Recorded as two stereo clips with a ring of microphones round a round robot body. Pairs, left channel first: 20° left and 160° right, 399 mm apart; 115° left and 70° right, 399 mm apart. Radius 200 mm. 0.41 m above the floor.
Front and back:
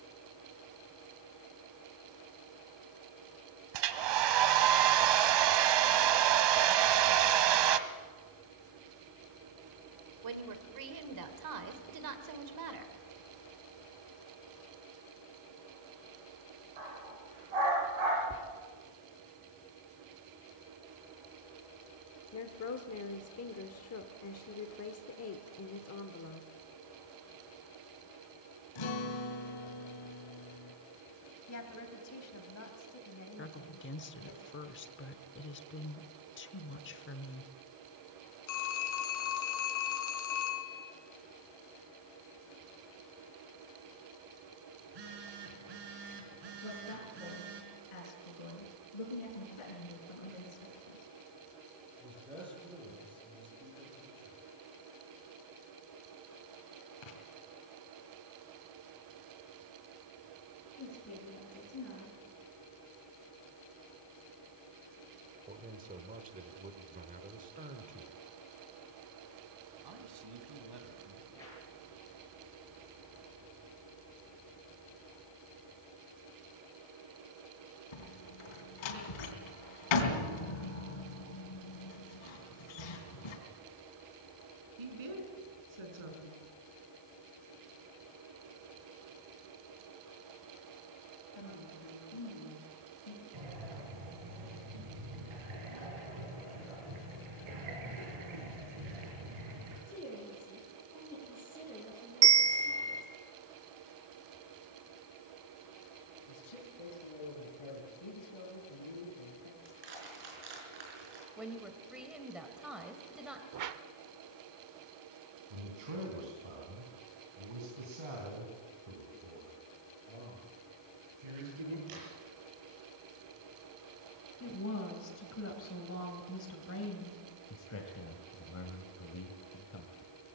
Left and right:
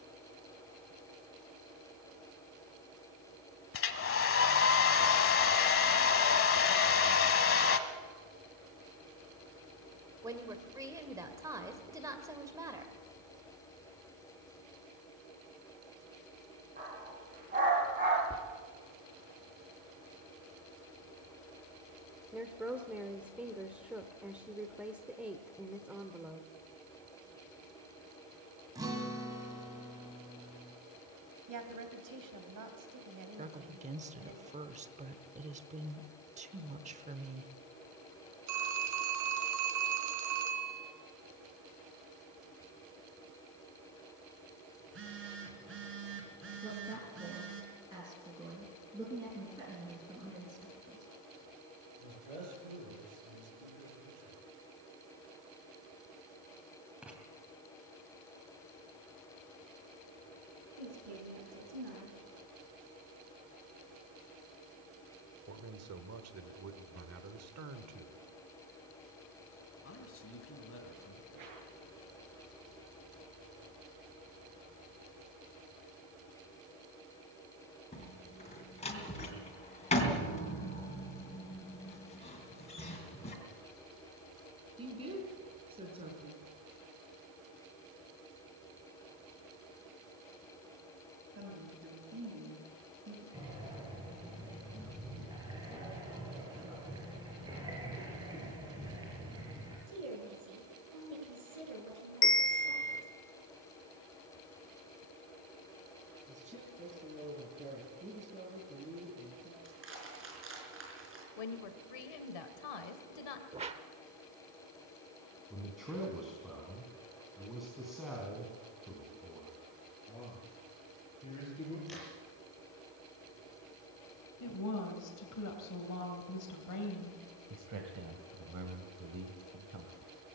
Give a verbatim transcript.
When you were free and without ties, it did not so much matter. Nurse Rosemary's fingers shook as she replaced the eight in its envelope. He had the reputation of not sticking at anything. I struggled against it at first, but it has been too much for me. What's that for? Asked the boy, looking at me threateningly from under the spectacles. The best movies must be the future. Please pay attention to mine. Portland so much that it wouldn't run out of the stern tube. I received a letter from him. He did, said Sophie. Coming to the Indian. Dear Lizzie, only consider what he has decided. His chief personnel was very indiscovered for me in the past. When you were free and without ties, it did not. When the tread was found, there was the saddle, the report. Why? Here's the good. It was to put up so long with Mister Raymond. He stretched out with a murmur of relief and comfort.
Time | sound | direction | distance
3.7 | a hair dryer | 175° left | 1.1 m
10.2 | a woman speaking | 145° right | 1.9 m
16.8 | a dog barking | 140° right | 9.5 m
18.3 | whispering | straight ahead | 1.2 m
22.3 | a woman speaking | 15° left | 1.0 m
28.8 | a guitar | 15° left | 2.5 m
31.5 | a woman speaking | 25° right | 3 m
33.4 | a woman speaking | 10° right | 0.9 m
38.5 | a phone ringing | 25° right | 2.5 m
44.8 | a phone buzzing | 130° right | 4 m
46.6 | a woman speaking | 15° left | 4.5 m
52.0 | a man speaking | 80° right | 8.5 m
57.0 | writing | 20° left | 3.5 m
60.8 | a woman speaking | 35° right | 6 m
65.5 | a man speaking | 95° right | 1.5 m
69.8 | a man speaking | 170° left | 2.5 m
71.3 | a whoosh | 60° right | 7.5 m
77.9 | a door slam | 40° left | 3.5 m
84.8 | a woman speaking | 145° right | 4.5 m
91.3 | a woman speaking | 10° right | 8.5 m
93.3 | breathing | 145° right | 5.5 m
99.9 | a woman speaking | 50° right | 6 m
102.2 | a bell | 165° left | 1.1 m
106.3 | a man speaking | 5° left | 3.5 m
109.7 | crushing | 125° right | 5.5 m
111.4 | a woman speaking | 115° left | 1.5 m
113.5 | a whoosh | 135° right | 0.9 m
115.5 | a man speaking | 155° right | 4 m
120.1 | a man speaking | 170° right | 9 m
121.9 | a crack | 160° right | 7 m
124.4 | a woman speaking | 75° left | 2.5 m
127.5 | a man speaking | 25° right | 1.8 m